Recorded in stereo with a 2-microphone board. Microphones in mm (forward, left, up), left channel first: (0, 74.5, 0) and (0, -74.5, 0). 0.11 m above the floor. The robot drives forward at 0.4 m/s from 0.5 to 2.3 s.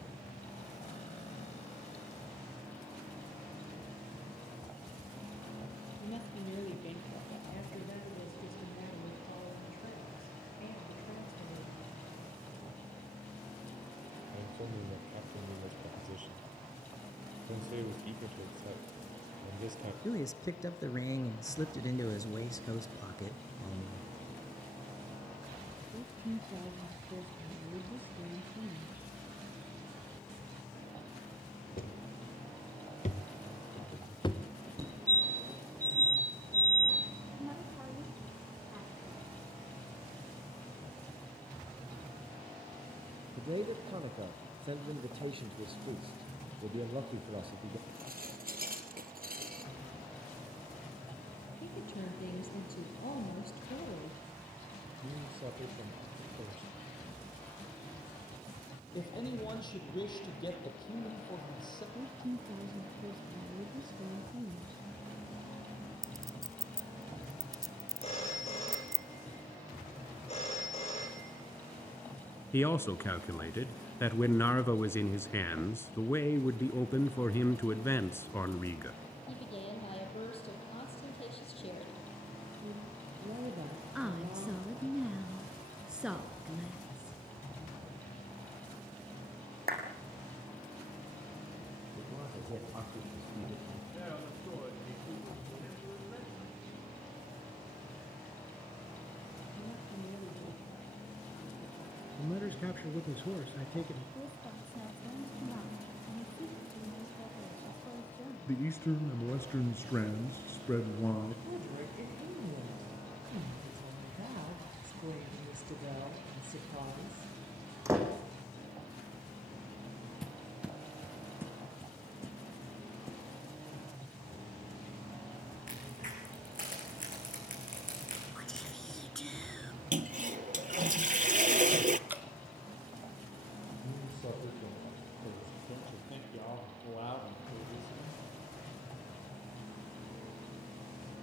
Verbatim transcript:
You must be nearly bankrupt. After that, it was just a matter of following the trails. And the trails were... I informed him that Captain Nemo's proposition. Prince Leia was eager to accept, and this time... Julius picked up the ring and slipped it into his waistcoat pocket. Um, this Prince Leia first married this grand king. The day that Hanukkah sent an invitation to his feast will be unlucky for us if we get... He could turn things into almost horror. You suffer from thirst. If anyone should wish to get the kingdom for himself... fifteen thousand first religious grand kings. He also calculated that when Narva was in his hands, the way would be open for him to advance on Riga. He began by a burst of ostentatious charity. I'm solid now. Solid glass. It was as if Arthur was seated. There on the floor, he could have The murderers captured Wiccan's horse. I take it. The eastern and western strands spread wide. exclaimed Mister Bell in surprise.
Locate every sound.
6.0 s a woman speaking: 40° left (ahead or behind), 3 m
7.5 s a woman speaking: 70° left (ahead or behind), 7.5 m
14.3 s a man speaking: 55° right (ahead or behind), 2.5 m
20.0 s a man speaking: 20° left (ahead or behind), 1.4 m
25.9 s a woman speaking: 10° right (ahead or behind), 2.5 m
31.8 s footsteps: 65° left (ahead or behind), 2 m; by 35.8 s 5° left (ahead or behind), 1.9 m
34.8 s a fire alarm: 20° right (ahead or behind), 5.5 m
37.3 s a woman speaking: 15° right (ahead or behind), 5.5 m
43.4 s a man speaking: 35° right (ahead or behind), 1.8 m
47.9 s dishes clattering: 70° right (ahead or behind), 2 m
51.6 s a woman speaking: 65° left (ahead or behind), 3 m
55.0 s a man speaking: 35° right (ahead or behind), 3 m
58.9 s a man speaking: 30° left (ahead or behind), 5 m
62.0 s a woman speaking: 25° right (ahead or behind), 1.2 m
66.0 s a clink: 25° right (ahead or behind), 0.7 m
68.0 s a phone ringing: 40° left (ahead or behind), 6 m
72.5 s a man speaking: 15° left (ahead or behind), 1.1 m
79.3 s a woman speaking: 40° left (ahead or behind), 4 m
82.6 s a woman speaking: 40° right (ahead or behind), 3.5 m
84.0 s a woman speaking: 5° right (ahead or behind), 1.8 m
89.7 s a clap: 75° right (ahead or behind), 5 m
92.0 s a man speaking: 25° right (ahead or behind), 4 m
93.9 s a man speaking: 10° left (ahead or behind), 6 m
99.5 s a woman speaking: 30° left (ahead or behind), 4 m
102.2 s a man speaking: 10° left (ahead or behind), 1.5 m
104.2 s a woman speaking: 10° left (ahead or behind), 4.5 m
108.5 s a man speaking: 15° left (ahead or behind), 1.9 m
111.5 s a woman speaking: 55° right (ahead or behind), 6 m
117.8 s a door slam: 20° right (ahead or behind), 5 m
120.2 s footsteps: 5° left (ahead or behind), 0.5 m; by 125.6 s 20° right (ahead or behind), 4 m
125.7 s a crack: 60° right (ahead or behind), 8.5 m
128.3 s whispering: 5° left (ahead or behind), 1.3 m
129.9 s a toilet flushing: 55° right (ahead or behind), 0.8 m
132.1 s dripping: 10° right (ahead or behind), 1.5 m
133.8 s a man speaking: 60° left (ahead or behind), 6.5 m
135.7 s a man speaking: 45° left (ahead or behind), 5 m